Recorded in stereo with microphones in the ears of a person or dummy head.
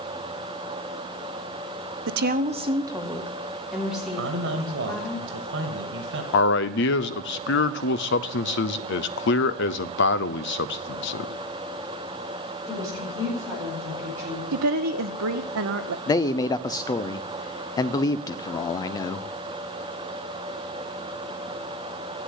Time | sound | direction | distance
2.1 | a woman speaking | 70° right (ahead or behind) | 0.6 m
4.2 | a man speaking | 70° right (ahead or behind) | 1.5 m
6.3 | a man speaking | 55° left (ahead or behind) | 0.7 m
12.7 | a woman speaking | 20° right (ahead or behind) | 8 m
14.5 | a woman speaking | 80° right | 0.7 m
16.1 | a man speaking | 15° left (ahead or behind) | 0.5 m